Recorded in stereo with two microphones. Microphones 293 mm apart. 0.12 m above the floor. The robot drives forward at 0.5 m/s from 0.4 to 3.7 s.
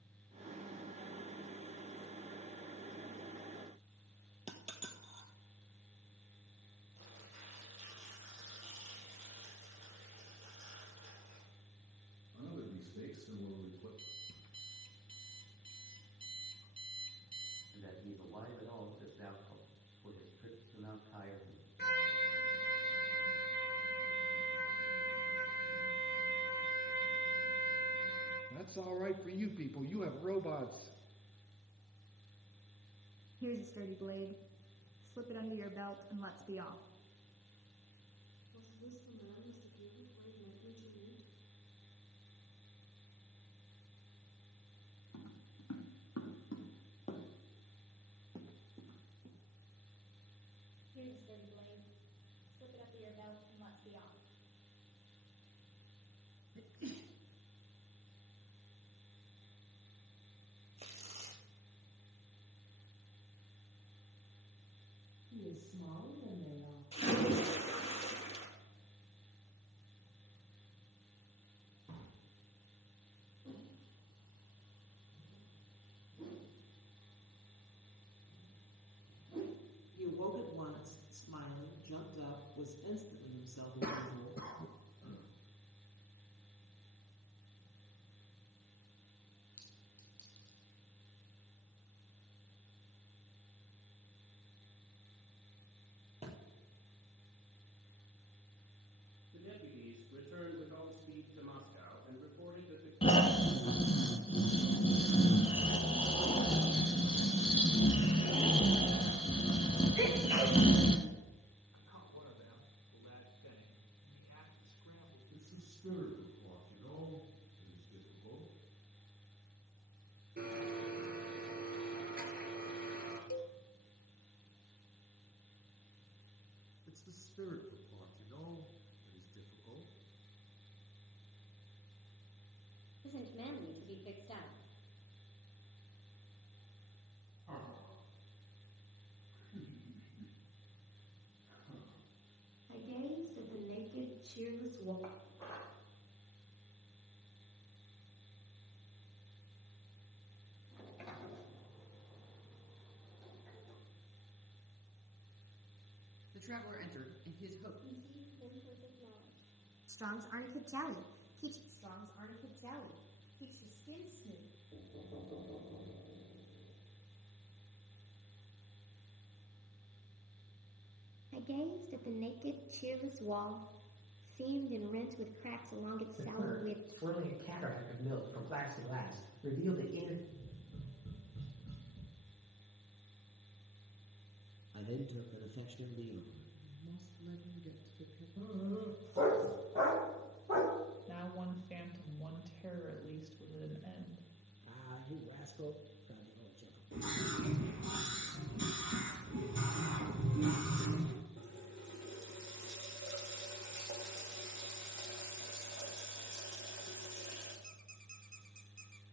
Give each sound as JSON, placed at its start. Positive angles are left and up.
{"t": 4.5, "sound": "a dropped coin", "side_deg": -25, "distance_m": 1.9}
{"t": 7.0, "sound": "tearing paper", "side_deg": -20, "distance_m": 4.5}
{"t": 12.3, "sound": "a man speaking", "side_deg": -30, "distance_m": 5.0}
{"t": 14.0, "sound": "an alarm clock", "side_deg": 60, "distance_m": 1.5}
{"t": 17.7, "sound": "a man speaking", "side_deg": -5, "distance_m": 7.5}
{"t": 21.8, "sound": "a trumpet", "side_deg": 35, "distance_m": 2.0}
{"t": 28.5, "sound": "a man speaking", "side_deg": 5, "distance_m": 1.6}
{"t": 33.4, "sound": "a woman speaking", "side_deg": -10, "distance_m": 1.2}
{"t": 38.5, "sound": "a woman speaking", "side_deg": 70, "distance_m": 3.5}
{"t": 45.1, "sound": "footsteps", "side_deg": 80, "distance_m": 2.5}
{"t": 50.9, "sound": "a woman speaking", "side_deg": -20, "distance_m": 4.5}
{"t": 56.5, "sound": "a sneeze", "side_deg": -40, "distance_m": 2.0}
{"t": 60.8, "sound": "tearing paper", "side_deg": -20, "distance_m": 1.3}
{"t": 65.3, "sound": "a woman speaking", "side_deg": -30, "distance_m": 5.5}
{"t": 66.9, "sound": "a splash", "side_deg": 20, "distance_m": 2.5}
{"t": 71.9, "sound": "a drawer", "side_deg": -10, "distance_m": 5.0}
{"t": 73.5, "sound": "a whoosh", "side_deg": -15, "distance_m": 5.5}
{"t": 80.0, "sound": "a woman speaking", "side_deg": 65, "distance_m": 3.0}
{"t": 83.8, "sound": "a cough", "side_deg": 30, "distance_m": 3.0}
{"t": 89.6, "sound": "a clink", "side_deg": 5, "distance_m": 2.5}
{"t": 96.2, "sound": "a thud", "side_deg": -20, "distance_m": 5.0}
{"t": 99.3, "sound": "a man speaking", "side_deg": -40, "distance_m": 4.5}
{"t": 103.0, "sound": "snoring", "side_deg": 20, "distance_m": 1.2}
{"t": 110.0, "sound": "a sneeze", "side_deg": -10, "distance_m": 2.5}
{"t": 111.7, "sound": "a man speaking", "side_deg": 70, "distance_m": 3.5}
{"t": 115.3, "sound": "a man speaking", "side_deg": -45, "distance_m": 6.5}
{"t": 120.4, "sound": "a blender", "side_deg": -30, "distance_m": 2.5}
{"t": 123.3, "sound": "a cowbell", "side_deg": 65, "distance_m": 1.0}
{"t": 126.9, "sound": "a man speaking", "side_deg": 10, "distance_m": 1.8}
{"t": 133.0, "sound": "a woman speaking", "side_deg": 20, "distance_m": 4.0}
{"t": 137.5, "sound": "laughter", "side_deg": -5, "distance_m": 8.0}
{"t": 142.7, "sound": "a woman speaking", "side_deg": -35, "distance_m": 5.5}
{"t": 145.0, "sound": "dishes clattering", "side_deg": 10, "distance_m": 3.5}
{"t": 150.7, "sound": "a sliding door", "side_deg": 0, "distance_m": 3.0}
{"t": 156.3, "sound": "a man speaking", "side_deg": -30, "distance_m": 2.0}
{"t": 157.8, "sound": "a woman speaking", "side_deg": -15, "distance_m": 3.0}
{"t": 159.9, "sound": "a woman speaking", "side_deg": -10, "distance_m": 1.3}
{"t": 161.7, "sound": "a woman speaking", "side_deg": 10, "distance_m": 4.0}
{"t": 164.7, "sound": "knocking", "side_deg": -25, "distance_m": 7.0}
{"t": 171.3, "sound": "a woman speaking", "side_deg": -25, "distance_m": 1.6}
{"t": 176.2, "sound": "a man speaking", "side_deg": -15, "distance_m": 7.0}
{"t": 180.2, "sound": "tapping", "side_deg": -30, "distance_m": 6.0}
{"t": 184.7, "sound": "a man speaking", "side_deg": -20, "distance_m": 1.6}
{"t": 186.5, "sound": "a woman speaking", "side_deg": -35, "distance_m": 1.9}
{"t": 188.4, "sound": "a dog barking", "side_deg": -20, "distance_m": 8.0}
{"t": 191.1, "sound": "a woman speaking", "side_deg": 0, "distance_m": 3.0}
{"t": 194.6, "sound": "a man speaking", "side_deg": -20, "distance_m": 1.7}
{"t": 196.9, "sound": "a scream", "side_deg": -40, "distance_m": 4.0}
{"t": 201.4, "sound": "a running tap", "side_deg": -40, "distance_m": 4.5}
{"t": 207.6, "sound": "a squeak", "side_deg": -30, "distance_m": 1.1}